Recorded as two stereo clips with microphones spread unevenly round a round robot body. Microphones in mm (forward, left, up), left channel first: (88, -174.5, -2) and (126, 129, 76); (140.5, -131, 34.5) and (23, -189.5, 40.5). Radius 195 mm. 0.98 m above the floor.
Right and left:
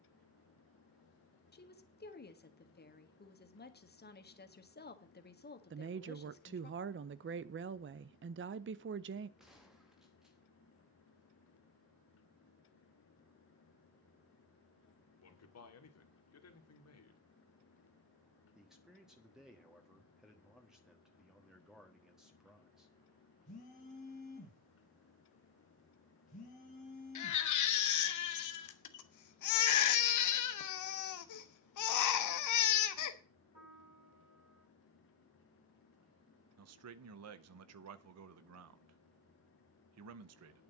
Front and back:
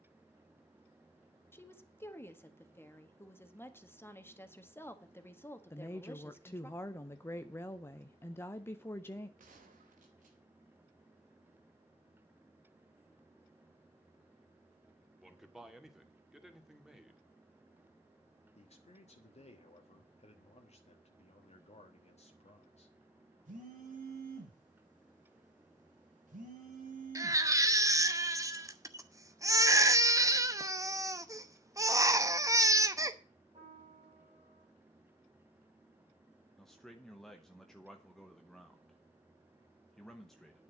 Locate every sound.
1.5 s a woman speaking: 45° right, 1.7 m
5.7 s a woman speaking: 60° left, 0.5 m
9.4 s a gunshot: 175° left, 0.9 m
15.2 s a man speaking: 65° right, 2.5 m
18.6 s a man speaking: 5° right, 1.4 m
23.4 s a phone buzzing: 170° right, 4 m
27.1 s a baby crying: 85° right, 1.1 m
33.5 s a piano: 135° left, 6.5 m
36.6 s a man speaking: 110° left, 0.7 m